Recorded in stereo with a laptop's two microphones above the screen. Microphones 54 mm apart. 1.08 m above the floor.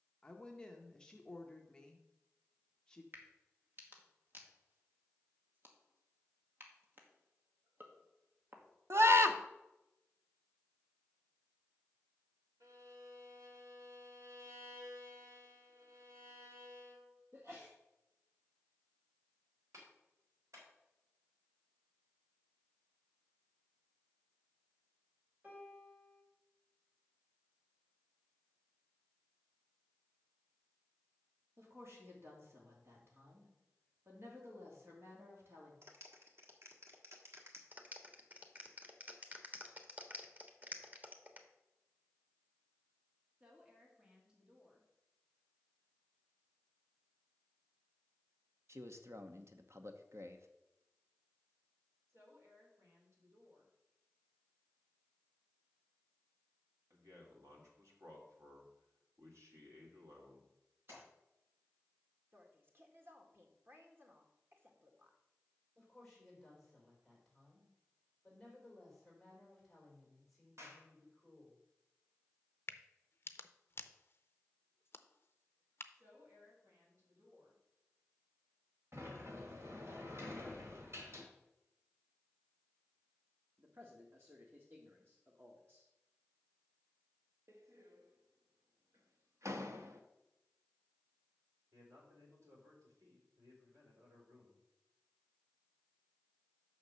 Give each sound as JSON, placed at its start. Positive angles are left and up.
{"t": 0.2, "sound": "a woman speaking", "side_deg": 15, "distance_m": 0.8}
{"t": 3.1, "sound": "a crack", "side_deg": -40, "distance_m": 1.2}
{"t": 8.9, "sound": "a scream", "side_deg": -55, "distance_m": 1.0}
{"t": 12.6, "sound": "a violin", "side_deg": -80, "distance_m": 2.0}
{"t": 17.3, "sound": "a sneeze", "side_deg": -55, "distance_m": 1.6}
{"t": 19.7, "sound": "a clap", "side_deg": -85, "distance_m": 4.0}
{"t": 25.4, "sound": "a piano", "side_deg": -35, "distance_m": 2.0}
{"t": 31.6, "sound": "a woman speaking", "side_deg": -55, "distance_m": 2.5}
{"t": 35.8, "sound": "a clap", "side_deg": -60, "distance_m": 1.6}
{"t": 37.7, "sound": "a clap", "side_deg": -30, "distance_m": 1.3}
{"t": 43.4, "sound": "a woman speaking", "side_deg": -15, "distance_m": 1.6}
{"t": 48.7, "sound": "a man speaking", "side_deg": -60, "distance_m": 0.8}
{"t": 52.1, "sound": "a woman speaking", "side_deg": -60, "distance_m": 3.0}
{"t": 56.9, "sound": "a man speaking", "side_deg": -75, "distance_m": 2.5}
{"t": 60.9, "sound": "a splash", "side_deg": -45, "distance_m": 4.0}
{"t": 62.3, "sound": "a woman speaking", "side_deg": -45, "distance_m": 2.0}
{"t": 65.8, "sound": "a woman speaking", "side_deg": 5, "distance_m": 3.0}
{"t": 70.6, "sound": "a clap", "side_deg": -60, "distance_m": 1.7}
{"t": 72.7, "sound": "a crack", "side_deg": 45, "distance_m": 0.5}
{"t": 76.0, "sound": "a woman speaking", "side_deg": -45, "distance_m": 5.0}
{"t": 78.9, "sound": "a sliding door", "side_deg": -55, "distance_m": 1.6}
{"t": 83.6, "sound": "a man speaking", "side_deg": -50, "distance_m": 1.5}
{"t": 87.5, "sound": "a door slam", "side_deg": -70, "distance_m": 0.9}
{"t": 91.7, "sound": "a man speaking", "side_deg": -80, "distance_m": 4.0}